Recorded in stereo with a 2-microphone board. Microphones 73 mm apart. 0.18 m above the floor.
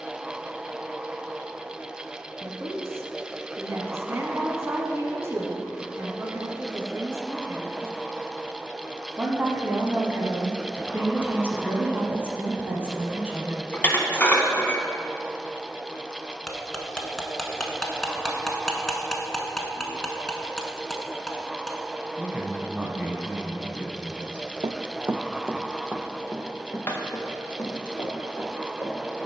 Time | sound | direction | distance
2.4 | a woman speaking | 35° right (ahead or behind) | 1.2 m
9.2 | a woman speaking | 20° right (ahead or behind) | 1.1 m
13.7 | dishes clattering | 25° left (ahead or behind) | 0.8 m
16.5 | cutlery clinking | 10° left (ahead or behind) | 1.0 m
22.2 | a man speaking | 15° right (ahead or behind) | 1.1 m
24.6 | running footsteps | 70° right (ahead or behind) | 0.6 m